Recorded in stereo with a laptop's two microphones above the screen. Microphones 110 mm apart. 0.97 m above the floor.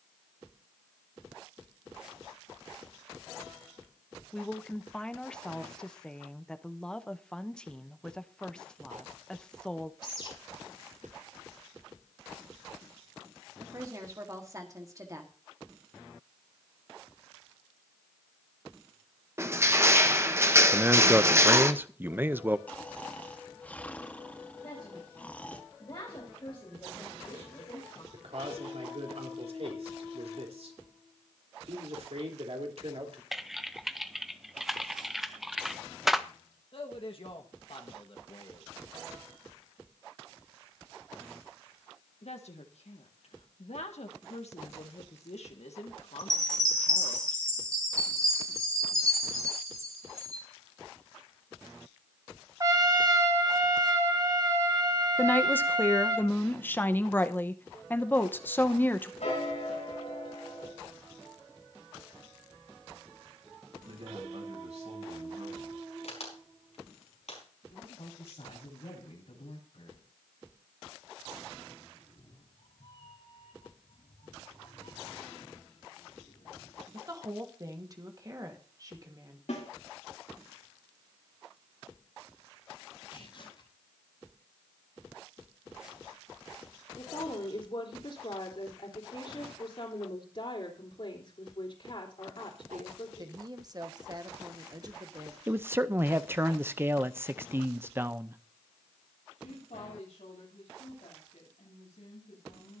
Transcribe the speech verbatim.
We will confine ourselves to saying that the love of Fantine was a first love, a soul. The prisoners were both sentenced to death. The man's got the brains, you may as well. The cause of my good uncle's haste was this. He was afraid that I would turn out to... So it is your bundle that weighs. And as to her character, that of persons in her position is in constant peril. The night was clear, the moon shining brightly, and the boats so near to... Put the whole thing to a carrot, she commanded. The following is what he prescribes as efficacious for some of the most dire complaints with which cats are apt to be afflicted. He himself sat upon the edge of the bed. It would certainly have turned the scale at sixteen stone. Jude Folly shouldered his tool basket and resumed his lonely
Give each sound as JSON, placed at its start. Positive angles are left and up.
{"t": 4.3, "sound": "a woman speaking", "side_deg": 10, "distance_m": 0.7}
{"t": 10.0, "sound": "a bird", "side_deg": 50, "distance_m": 6.5}
{"t": 13.6, "sound": "a woman speaking", "side_deg": -30, "distance_m": 1.5}
{"t": 19.4, "sound": "crushing", "side_deg": -25, "distance_m": 0.8}
{"t": 20.7, "sound": "a man speaking", "side_deg": -20, "distance_m": 0.6}
{"t": 22.7, "sound": "snoring", "side_deg": 15, "distance_m": 1.3}
{"t": 24.6, "sound": "a woman speaking", "side_deg": 45, "distance_m": 4.5}
{"t": 28.1, "sound": "a man speaking", "side_deg": -65, "distance_m": 3.5}
{"t": 33.3, "sound": "typing on a keyboard", "side_deg": 0, "distance_m": 0.6}
{"t": 36.7, "sound": "a man speaking", "side_deg": 55, "distance_m": 1.4}
{"t": 42.2, "sound": "a woman speaking", "side_deg": 75, "distance_m": 1.7}
{"t": 46.2, "sound": "a chime", "side_deg": -30, "distance_m": 2.0}
{"t": 52.6, "sound": "a trumpet", "side_deg": -30, "distance_m": 1.4}
{"t": 55.2, "sound": "a woman speaking", "side_deg": 20, "distance_m": 0.8}
{"t": 59.2, "sound": "a piano", "side_deg": 80, "distance_m": 8.5}
{"t": 63.8, "sound": "a man speaking", "side_deg": -75, "distance_m": 8.5}
{"t": 66.0, "sound": "a crack", "side_deg": 75, "distance_m": 5.0}
{"t": 67.7, "sound": "a man speaking", "side_deg": 65, "distance_m": 9.5}
{"t": 72.0, "sound": "a cat meowing", "side_deg": 80, "distance_m": 6.0}
{"t": 76.9, "sound": "a woman speaking", "side_deg": -30, "distance_m": 1.4}
{"t": 79.5, "sound": "a snare drum", "side_deg": 80, "distance_m": 3.0}
{"t": 83.1, "sound": "tearing paper", "side_deg": 45, "distance_m": 8.0}
{"t": 87.0, "sound": "a woman speaking", "side_deg": 55, "distance_m": 3.5}
{"t": 93.2, "sound": "a woman speaking", "side_deg": -35, "distance_m": 1.3}
{"t": 95.5, "sound": "a man speaking", "side_deg": -20, "distance_m": 0.5}
{"t": 99.4, "sound": "a woman speaking", "side_deg": 85, "distance_m": 8.0}